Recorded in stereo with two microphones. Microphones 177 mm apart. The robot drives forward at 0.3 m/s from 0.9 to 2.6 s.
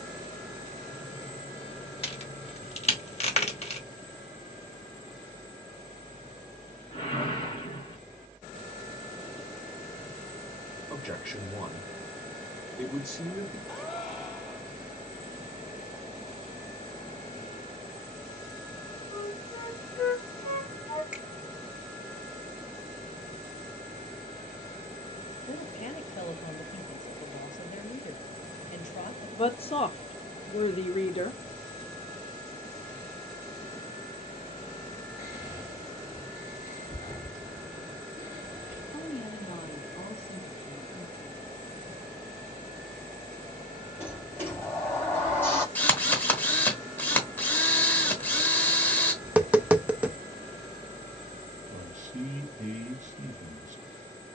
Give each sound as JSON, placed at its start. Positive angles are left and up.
{"t": 2.0, "sound": "a crack", "side_deg": 35, "distance_m": 1.2}
{"t": 6.9, "sound": "a whoosh", "side_deg": 30, "distance_m": 2.5}
{"t": 10.9, "sound": "a man speaking", "side_deg": 5, "distance_m": 1.4}
{"t": 13.7, "sound": "a gasp", "side_deg": 5, "distance_m": 1.3}
{"t": 19.1, "sound": "a flute", "side_deg": 25, "distance_m": 1.0}
{"t": 21.1, "sound": "a finger snap", "side_deg": -10, "distance_m": 1.0}
{"t": 25.5, "sound": "a woman speaking", "side_deg": 50, "distance_m": 0.7}
{"t": 29.4, "sound": "a woman speaking", "side_deg": 35, "distance_m": 0.6}
{"t": 35.2, "sound": "whispering", "side_deg": 25, "distance_m": 3.0}
{"t": 38.9, "sound": "a woman speaking", "side_deg": 35, "distance_m": 1.8}
{"t": 44.0, "sound": "a sliding door", "side_deg": 15, "distance_m": 3.0}
{"t": 45.8, "sound": "a drill", "side_deg": 10, "distance_m": 1.0}
{"t": 49.2, "sound": "tapping", "side_deg": -10, "distance_m": 0.5}
{"t": 51.7, "sound": "a man speaking", "side_deg": -45, "distance_m": 1.1}